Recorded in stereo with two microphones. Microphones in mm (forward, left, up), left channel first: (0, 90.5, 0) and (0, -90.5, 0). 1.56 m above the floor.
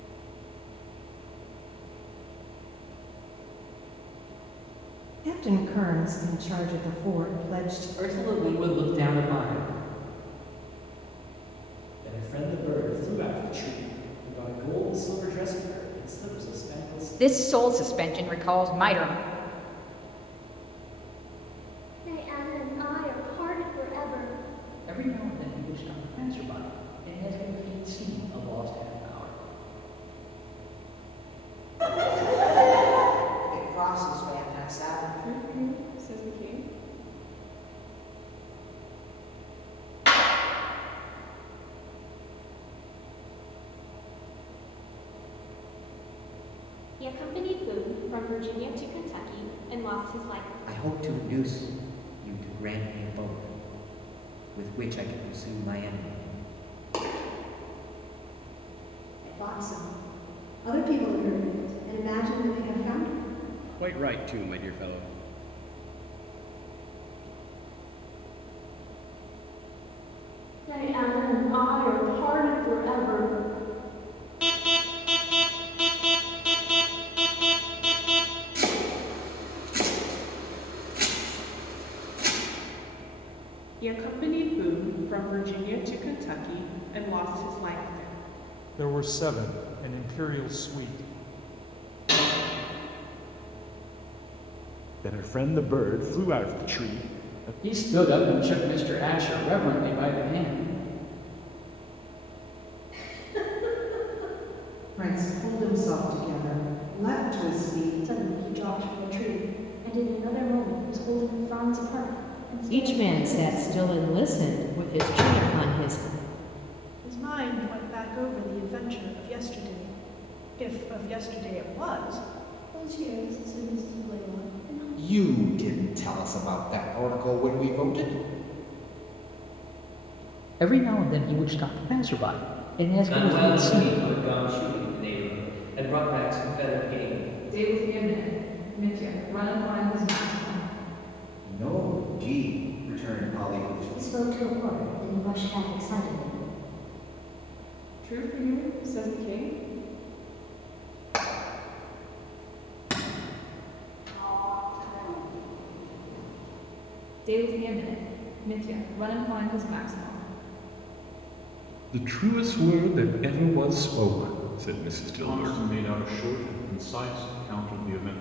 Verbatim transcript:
Captain Kearns, in charge at the fort, pledged Ursula Winwood looked down upon him. Then her friend the bird flew out of the tree and brought a gold and silver dress with her and slippers of spangled silk. This soul suspension recalls Mitram. May Anna and I are parted forever. Every now and then he would stop a passerby and ask him if he'd seen a lost half hour. It crosses Van Ness Avenue, mm-hmm, says the king. He accompanied Boone from Virginia to Kentucky and lost his life. I hope to induce you to grant me a boat with which I can pursue my enemy. I thought so. Other people have heard of it and imagined that they have found it. Quite right, too, my dear fellow. Diana and I are parted forever. He accompanied Boone from Virginia to Kentucky and lost his life there. There were seven, an imperial suite. Then her friend the bird flew out of the tree. He stood up and shook Mister Asher reverently by the hand. Prince pulled himself together, leapt to his feet. Suddenly he dropped from the tree, and in another moment was holding Franz apart. Each man sat still and listened, with his chin upon his. His mind went back over the adventure of yesterday. If of yesterday it was. Those years, said Missus Blaylock. You didn't tell us about that article when we voted. Every now and then he would stop a passerby and ask him if he'd seen. Who had gone shooting in the neighborhood and brought back some feathered game. Stay with me a minute. Mitya, run and find his master. No, indeed, returned Polly. He spoke to a porter, then he rushed back excitedly. True for you, says the king. Stay with me a minute. Mitya, run and find his maximum. The truest word that ever was spoke, said Missus Gilbert. Thompson made out a short and concise account of the event.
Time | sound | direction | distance
5.2 | a woman speaking | 40° right (ahead or behind) | 0.7 m
8.0 | a man speaking | 25° right (ahead or behind) | 2.5 m
12.0 | a man speaking | 85° left | 3 m
17.2 | a woman speaking | 5° right (ahead or behind) | 0.7 m
22.1 | a woman speaking | 60° left (ahead or behind) | 1.3 m
24.9 | a man speaking | 25° right (ahead or behind) | 2 m
31.8 | laughter | 15° right (ahead or behind) | 1.5 m
33.4 | a woman speaking | 40° left (ahead or behind) | 3 m
35.2 | a woman speaking | 40° right (ahead or behind) | 1.6 m
40.1 | a clap | 80° left | 2 m
47.0 | a woman speaking | 30° left (ahead or behind) | 1.2 m
50.7 | a man speaking | 65° right (ahead or behind) | 1.1 m
56.9 | a dropped coin | 15° left (ahead or behind) | 2 m
59.2 | a woman speaking | 55° left (ahead or behind) | 3 m
63.8 | a man speaking | 70° right (ahead or behind) | 0.5 m
70.7 | a woman speaking | 25° left (ahead or behind) | 3 m
74.4 | an alarm | 5° right (ahead or behind) | 2.0 m
78.5 | chopping | 60° right (ahead or behind) | 1.2 m
83.8 | a woman speaking | 75° left (ahead or behind) | 1.2 m
88.8 | a man speaking | 25° left (ahead or behind) | 0.6 m
92.1 | a snare drum | 75° left (ahead or behind) | 4 m
95.0 | a man speaking | 15° left (ahead or behind) | 0.6 m
97.6 | a man speaking | 20° left (ahead or behind) | 1.8 m
102.9 | a giggle | 55° left (ahead or behind) | 3.5 m
105.0 | a woman speaking | 20° left (ahead or behind) | 2.5 m
108.0 | a woman speaking | 60° right (ahead or behind) | 1.5 m
112.7 | a woman speaking | 35° left (ahead or behind) | 0.7 m
115.0 | a door slam | 5° left (ahead or behind) | 1.3 m
117.0 | a woman speaking | 5° right (ahead or behind) | 1.5 m
122.7 | a woman speaking | 15° right (ahead or behind) | 3 m
125.0 | a man speaking | 35° left (ahead or behind) | 1.2 m
130.6 | a man speaking | 25° left (ahead or behind) | 0.6 m
133.1 | a man speaking | 60° left (ahead or behind) | 3.5 m
137.5 | a woman speaking | 15° left (ahead or behind) | 4 m
140.1 | a ringtone | 50° left (ahead or behind) | 3 m
141.4 | a man speaking | 5° left (ahead or behind) | 2.5 m
143.9 | a woman speaking | 15° left (ahead or behind) | 3 m
148.0 | a woman speaking | 25° left (ahead or behind) | 2.5 m
151.1 | hammering | 15° left (ahead or behind) | 1.8 m
154.1 | a sliding door | 60° left (ahead or behind) | 0.8 m
157.3 | a woman speaking | 40° right (ahead or behind) | 1.1 m
161.9 | a man speaking | 75° right (ahead or behind) | 0.8 m
165.2 | a man speaking | 10° left (ahead or behind) | 1.1 m